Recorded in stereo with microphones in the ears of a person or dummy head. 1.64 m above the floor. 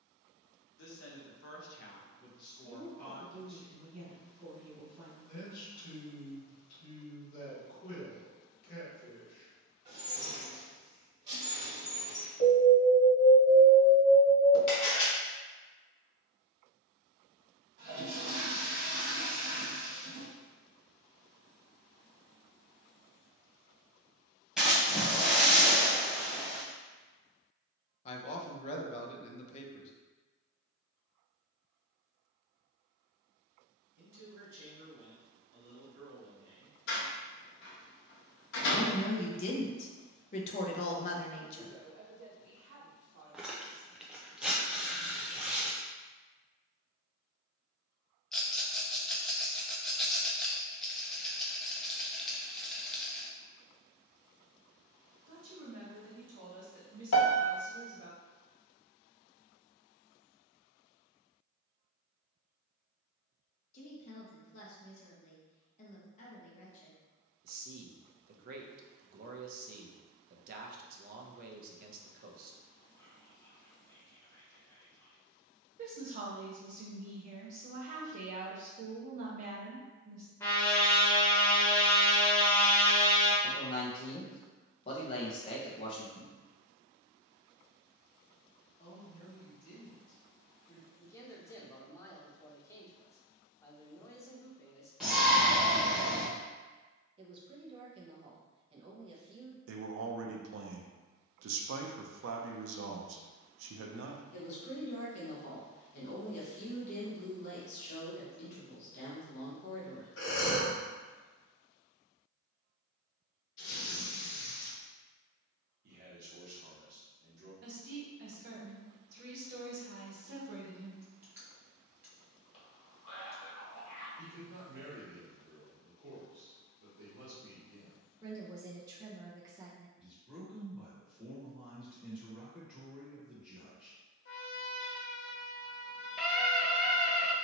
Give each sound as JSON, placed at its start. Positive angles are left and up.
{"t": 0.8, "sound": "a woman speaking", "side_deg": 70, "distance_m": 1.0}
{"t": 2.6, "sound": "a woman speaking", "side_deg": -30, "distance_m": 1.8}
{"t": 5.2, "sound": "a man speaking", "side_deg": 55, "distance_m": 1.6}
{"t": 9.8, "sound": "dishes clattering", "side_deg": -30, "distance_m": 1.6}
{"t": 12.4, "sound": "an alarm", "side_deg": 55, "distance_m": 1.6}
{"t": 14.7, "sound": "a camera shutter", "side_deg": 50, "distance_m": 1.9}
{"t": 17.8, "sound": "a toilet flushing", "side_deg": -55, "distance_m": 1.4}
{"t": 24.6, "sound": "a splash", "side_deg": 0, "distance_m": 0.8}
{"t": 28.1, "sound": "a man speaking", "side_deg": 40, "distance_m": 0.6}
{"t": 34.0, "sound": "a man speaking", "side_deg": -65, "distance_m": 1.3}
{"t": 36.9, "sound": "a door slam", "side_deg": 60, "distance_m": 0.7}
{"t": 38.7, "sound": "a woman speaking", "side_deg": 45, "distance_m": 0.6}
{"t": 41.5, "sound": "a woman speaking", "side_deg": -80, "distance_m": 1.0}
{"t": 43.3, "sound": "tearing paper", "side_deg": 0, "distance_m": 0.6}
{"t": 48.3, "sound": "a rattle", "side_deg": 10, "distance_m": 0.6}
{"t": 55.3, "sound": "a woman speaking", "side_deg": -65, "distance_m": 1.1}
{"t": 57.1, "sound": "a piano", "side_deg": 80, "distance_m": 0.6}
{"t": 63.7, "sound": "a woman speaking", "side_deg": 45, "distance_m": 1.1}
{"t": 67.4, "sound": "a man speaking", "side_deg": -50, "distance_m": 0.6}
{"t": 73.0, "sound": "whispering", "side_deg": 15, "distance_m": 1.0}
{"t": 75.8, "sound": "a woman speaking", "side_deg": -45, "distance_m": 0.8}
{"t": 80.4, "sound": "a trumpet", "side_deg": 20, "distance_m": 1.4}
{"t": 83.4, "sound": "a man speaking", "side_deg": 35, "distance_m": 0.9}
{"t": 88.8, "sound": "a woman speaking", "side_deg": 25, "distance_m": 1.1}
{"t": 90.9, "sound": "a man speaking", "side_deg": 15, "distance_m": 0.5}
{"t": 95.0, "sound": "a shout", "side_deg": 0, "distance_m": 1.3}
{"t": 97.2, "sound": "a woman speaking", "side_deg": -30, "distance_m": 0.7}
{"t": 99.7, "sound": "a man speaking", "side_deg": -75, "distance_m": 0.5}
{"t": 104.3, "sound": "a woman speaking", "side_deg": 50, "distance_m": 1.2}
{"t": 110.2, "sound": "breathing", "side_deg": 65, "distance_m": 1.3}
{"t": 113.6, "sound": "tearing paper", "side_deg": 45, "distance_m": 1.5}
{"t": 115.8, "sound": "a man speaking", "side_deg": -55, "distance_m": 1.1}
{"t": 117.6, "sound": "a woman speaking", "side_deg": -55, "distance_m": 1.2}
{"t": 121.0, "sound": "crushing", "side_deg": -10, "distance_m": 1.1}
{"t": 122.5, "sound": "a man speaking", "side_deg": 40, "distance_m": 1.7}
{"t": 124.2, "sound": "a man speaking", "side_deg": -65, "distance_m": 1.1}
{"t": 128.2, "sound": "a woman speaking", "side_deg": -15, "distance_m": 0.8}
{"t": 130.0, "sound": "a man speaking", "side_deg": -5, "distance_m": 1.4}
{"t": 134.2, "sound": "a trumpet", "side_deg": 70, "distance_m": 0.7}
{"t": 136.2, "sound": "a scream", "side_deg": 5, "distance_m": 0.8}